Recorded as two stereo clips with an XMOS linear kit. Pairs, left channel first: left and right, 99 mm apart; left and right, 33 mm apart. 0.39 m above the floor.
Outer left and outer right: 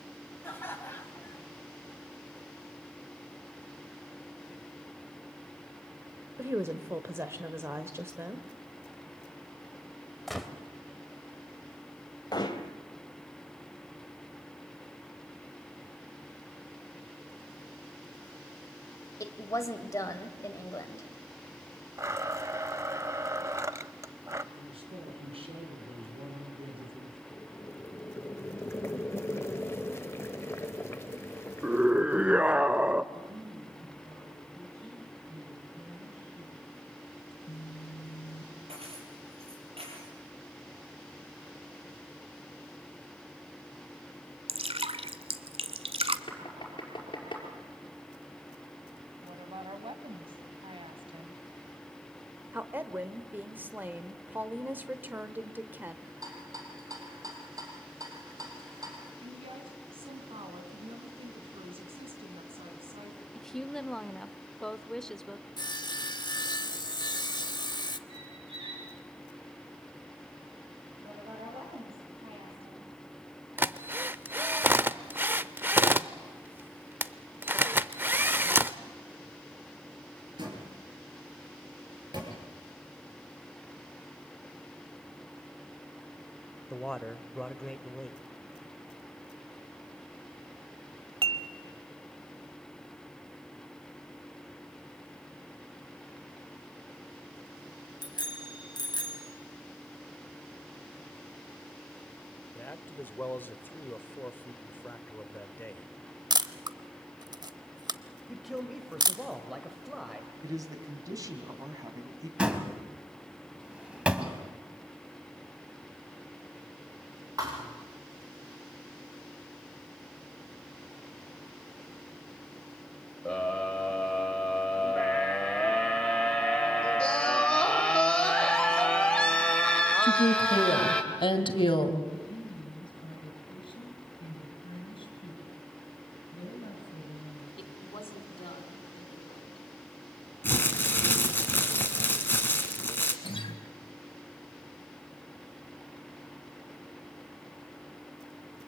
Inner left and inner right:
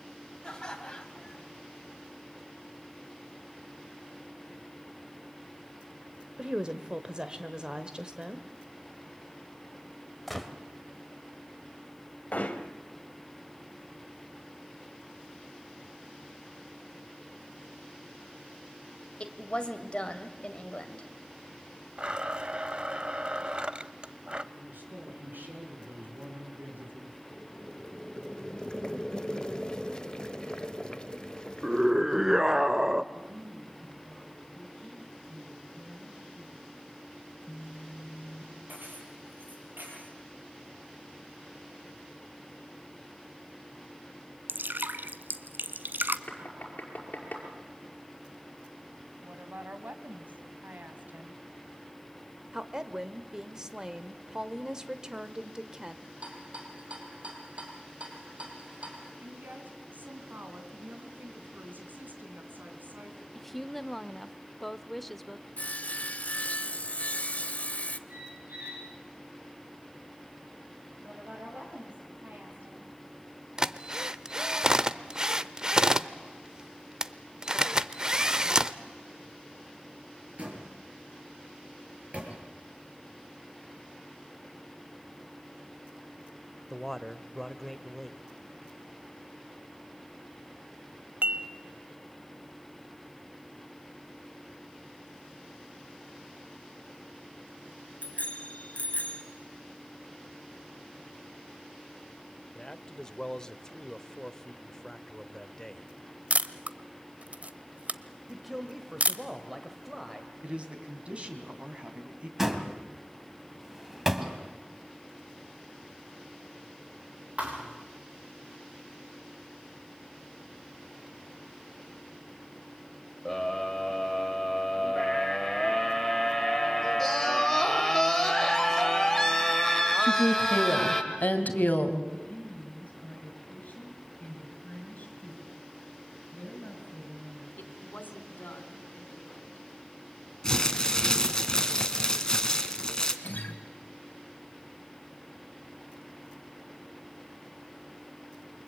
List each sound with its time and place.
0.4 s laughter: 25° left (ahead or behind), 3 m
6.4 s a woman speaking: 25° right (ahead or behind), 1.2 m
10.3 s a gunshot: centre (ahead or behind), 2.0 m
12.3 s hammering: 50° left (ahead or behind), 2 m
19.2 s a woman speaking: 35° left (ahead or behind), 2 m
22.0 s a blender: 30° right (ahead or behind), 0.7 m
24.5 s a man speaking: 75° right (ahead or behind), 5.5 m
27.3 s boiling: 25° left (ahead or behind), 0.6 m
31.6 s a scream: 15° right (ahead or behind), 1.0 m
33.1 s a woman speaking: 35° right (ahead or behind), 7.5 m
37.3 s a phone buzzing: 55° left (ahead or behind), 4 m
38.7 s keys jangling: 85° right, 7.5 m
44.5 s dripping: 85° right, 1.1 m
46.3 s knocking: 50° left (ahead or behind), 6 m
49.2 s a woman speaking: 65° right (ahead or behind), 2 m
52.5 s a woman speaking: 20° right (ahead or behind), 1.2 m
56.0 s a rattle: 40° right (ahead or behind), 4 m
59.2 s a woman speaking: 75° right (ahead or behind), 3.5 m
63.4 s a woman speaking: 5° left (ahead or behind), 0.8 m
65.6 s sawing: 50° left (ahead or behind), 0.8 m
68.1 s a squeak: 70° right (ahead or behind), 6.5 m
71.0 s a woman speaking: 80° right, 10 m
73.6 s a drill: 20° right (ahead or behind), 0.7 m
80.4 s a door slam: 50° right (ahead or behind), 5 m
86.7 s a man speaking: 10° left (ahead or behind), 1.0 m
91.2 s dishes clattering: 65° right (ahead or behind), 1.1 m
98.0 s a bicycle bell: 50° left (ahead or behind), 3.5 m
102.5 s a man speaking: 20° left (ahead or behind), 0.9 m
106.3 s a camera shutter: 45° right (ahead or behind), 0.8 m
108.3 s a man speaking: centre (ahead or behind), 1.7 m
110.4 s a man speaking: 35° right (ahead or behind), 3.5 m
112.4 s a door slam: 10° right (ahead or behind), 2 m
117.4 s a thud: 40° right (ahead or behind), 6.5 m
123.2 s a scream: 10° left (ahead or behind), 1.7 m
130.0 s a woman speaking: 60° left (ahead or behind), 2.5 m
132.1 s a woman speaking: 55° left (ahead or behind), 6.5 m
137.6 s a woman speaking: 70° left (ahead or behind), 3 m
140.4 s crumpling: 20° left (ahead or behind), 2.0 m
143.2 s a guitar: 60° left (ahead or behind), 2.5 m